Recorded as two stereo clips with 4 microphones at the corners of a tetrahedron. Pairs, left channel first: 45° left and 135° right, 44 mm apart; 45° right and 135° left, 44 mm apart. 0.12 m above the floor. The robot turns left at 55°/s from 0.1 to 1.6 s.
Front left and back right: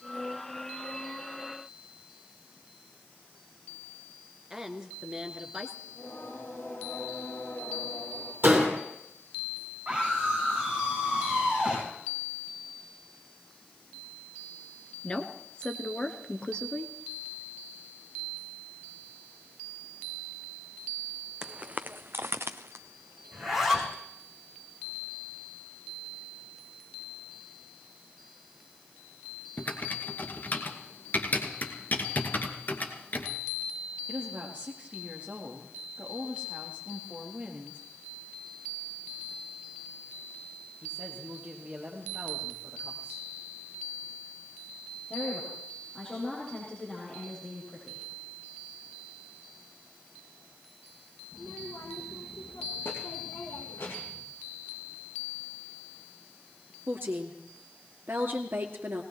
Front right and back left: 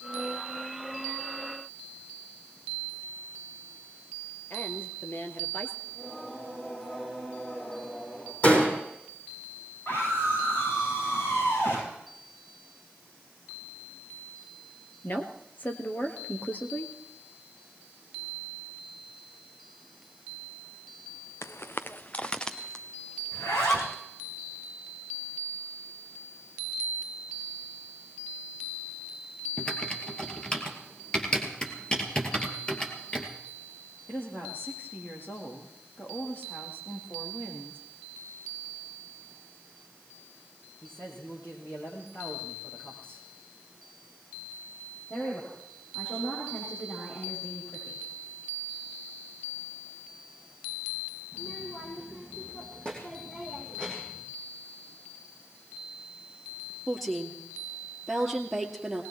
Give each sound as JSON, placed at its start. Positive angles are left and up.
{"t": 4.5, "sound": "a woman speaking", "azimuth_deg": -60, "distance_m": 1.7}
{"t": 5.8, "sound": "singing", "azimuth_deg": 10, "distance_m": 7.5}
{"t": 8.4, "sound": "a door slam", "azimuth_deg": -95, "distance_m": 3.5}
{"t": 9.9, "sound": "a scream", "azimuth_deg": -75, "distance_m": 9.5}
{"t": 15.0, "sound": "a woman speaking", "azimuth_deg": -15, "distance_m": 2.0}
{"t": 21.4, "sound": "footsteps", "azimuth_deg": -60, "distance_m": 0.6}
{"t": 23.3, "sound": "a zipper", "azimuth_deg": -50, "distance_m": 4.0}
{"t": 29.6, "sound": "typing on a keyboard", "azimuth_deg": 20, "distance_m": 2.5}
{"t": 34.1, "sound": "a woman speaking", "azimuth_deg": -80, "distance_m": 4.0}
{"t": 40.8, "sound": "a man speaking", "azimuth_deg": -75, "distance_m": 4.5}
{"t": 45.1, "sound": "a woman speaking", "azimuth_deg": -25, "distance_m": 5.5}
{"t": 51.3, "sound": "a child speaking", "azimuth_deg": 20, "distance_m": 2.5}
{"t": 56.9, "sound": "a woman speaking", "azimuth_deg": -135, "distance_m": 2.5}